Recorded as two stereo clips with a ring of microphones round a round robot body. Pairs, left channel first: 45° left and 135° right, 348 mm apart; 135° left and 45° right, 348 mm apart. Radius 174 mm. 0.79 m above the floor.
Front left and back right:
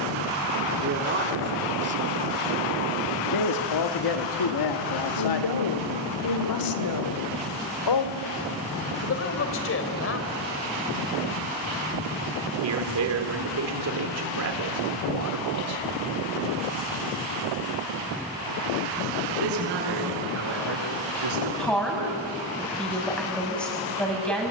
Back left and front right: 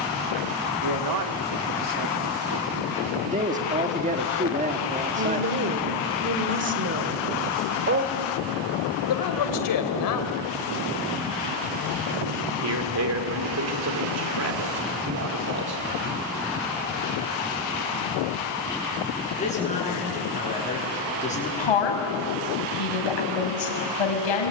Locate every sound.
0.8 s a man speaking: 75° right, 1.9 m
3.2 s a man speaking: 25° left, 1.5 m
5.2 s a woman speaking: 15° left, 2 m
9.0 s a man speaking: 100° left, 3.5 m
12.6 s a man speaking: 90° right, 3 m
19.3 s a man speaking: 155° right, 8.5 m
21.6 s a woman speaking: 130° left, 6.5 m